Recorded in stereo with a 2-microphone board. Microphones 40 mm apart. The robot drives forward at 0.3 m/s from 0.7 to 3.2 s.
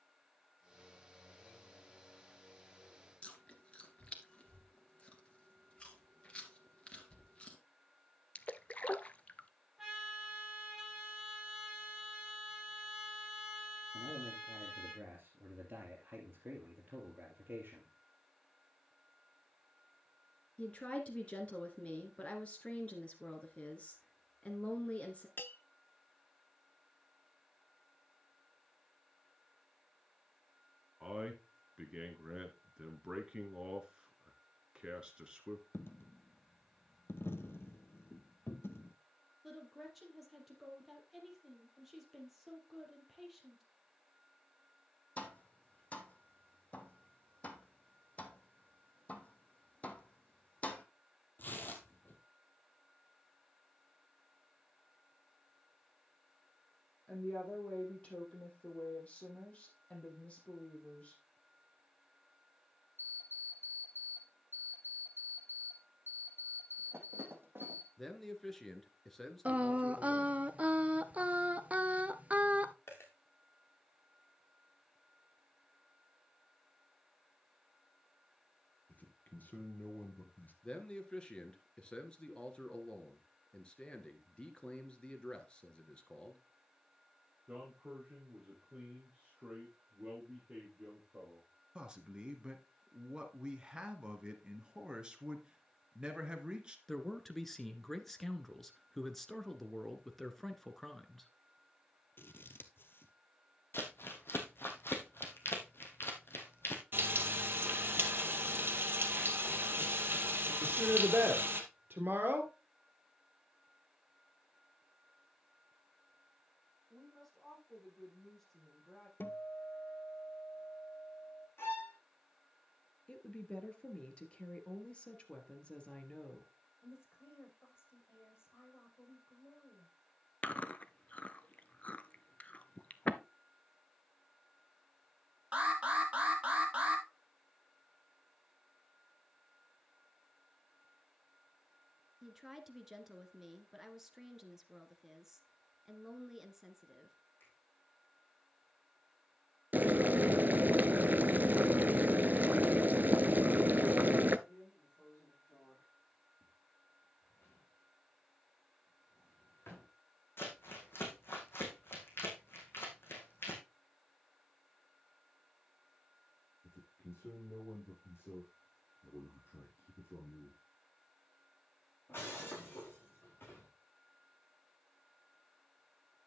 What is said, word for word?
An element added to the dress or to the diet heightens greatly the total gratification. He had tried to be gentle with me, but I was strange in this world of his, and lonely and sad. I began Grant, then breaking off, cast a swift. Little Gretchen has had to go without anything, and she's been so good and patient. And the other way betokeneth the way of sinners and of misbelievers. Then the officiant ascends the altar of the uh, uh, uh, uh, uh. Concern no one but me. Then the officiant ascends the altar alone, and standing declaims the address, as it is called. John Pershing was a clean, straight, well-behaved young fellow. Possibly, but what we have of it in Horace would never have reached. There were to be seen great scoundrels who had startled the world with their frightful crimes. The sooner the better. Tomorrow? We must offer the good news to him gladly. It would be better for me to carry only such weapons as I know. And this clear, frosty air, Skylock will be glorious. He tried to be gentle with me, but I was strange in this world of his, and lonely and sensitive. If it concerned no one but himself, I would not try to keep it from you.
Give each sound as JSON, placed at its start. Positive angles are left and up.
{"t": 3.2, "sound": "chewing", "side_deg": 25, "distance_m": 1.7}
{"t": 8.3, "sound": "a splash", "side_deg": 35, "distance_m": 0.5}
{"t": 9.8, "sound": "a trumpet", "side_deg": -5, "distance_m": 3.5}
{"t": 13.9, "sound": "a man speaking", "side_deg": -45, "distance_m": 2.5}
{"t": 20.6, "sound": "a woman speaking", "side_deg": 30, "distance_m": 1.5}
{"t": 25.4, "sound": "a bell", "side_deg": 55, "distance_m": 0.5}
{"t": 31.0, "sound": "a man speaking", "side_deg": -20, "distance_m": 1.1}
{"t": 35.7, "sound": "a dropped coin", "side_deg": 70, "distance_m": 0.7}
{"t": 39.4, "sound": "a woman speaking", "side_deg": 0, "distance_m": 3.0}
{"t": 45.2, "sound": "tapping", "side_deg": 35, "distance_m": 1.3}
{"t": 51.4, "sound": "tearing paper", "side_deg": 50, "distance_m": 1.7}
{"t": 57.1, "sound": "a woman speaking", "side_deg": 30, "distance_m": 5.0}
{"t": 63.0, "sound": "an alarm clock", "side_deg": -55, "distance_m": 2.5}
{"t": 68.0, "sound": "a man speaking", "side_deg": 5, "distance_m": 1.4}
{"t": 69.5, "sound": "singing", "side_deg": -35, "distance_m": 0.6}
{"t": 72.9, "sound": "a dropped coin", "side_deg": 85, "distance_m": 2.5}
{"t": 78.9, "sound": "a man speaking", "side_deg": 40, "distance_m": 2.0}
{"t": 80.6, "sound": "a man speaking", "side_deg": 20, "distance_m": 1.7}
{"t": 87.5, "sound": "a man speaking", "side_deg": -25, "distance_m": 3.5}
{"t": 91.8, "sound": "a man speaking", "side_deg": -20, "distance_m": 1.7}
{"t": 96.9, "sound": "a man speaking", "side_deg": 5, "distance_m": 1.2}
{"t": 102.2, "sound": "scissors", "side_deg": 60, "distance_m": 1.1}
{"t": 103.7, "sound": "crumpling", "side_deg": 65, "distance_m": 1.8}
{"t": 106.9, "sound": "frying", "side_deg": -60, "distance_m": 1.8}
{"t": 110.6, "sound": "a woman speaking", "side_deg": -55, "distance_m": 2.0}
{"t": 116.9, "sound": "a woman speaking", "side_deg": 5, "distance_m": 6.0}
{"t": 119.2, "sound": "a guitar", "side_deg": 55, "distance_m": 0.6}
{"t": 121.6, "sound": "a violin", "side_deg": 65, "distance_m": 1.8}
{"t": 123.1, "sound": "a woman speaking", "side_deg": 25, "distance_m": 1.8}
{"t": 126.8, "sound": "a woman speaking", "side_deg": 70, "distance_m": 4.5}
{"t": 130.4, "sound": "chewing", "side_deg": 35, "distance_m": 0.6}
{"t": 135.5, "sound": "an alarm", "side_deg": -30, "distance_m": 2.0}
{"t": 142.2, "sound": "a woman speaking", "side_deg": -10, "distance_m": 1.2}
{"t": 147.4, "sound": "a finger snap", "side_deg": 55, "distance_m": 6.0}
{"t": 149.7, "sound": "boiling", "side_deg": -45, "distance_m": 0.5}
{"t": 154.5, "sound": "a drawer", "side_deg": 65, "distance_m": 4.5}
{"t": 160.4, "sound": "crumpling", "side_deg": 60, "distance_m": 3.0}
{"t": 166.6, "sound": "a man speaking", "side_deg": 70, "distance_m": 6.5}
{"t": 172.1, "sound": "breaking glass", "side_deg": 60, "distance_m": 6.5}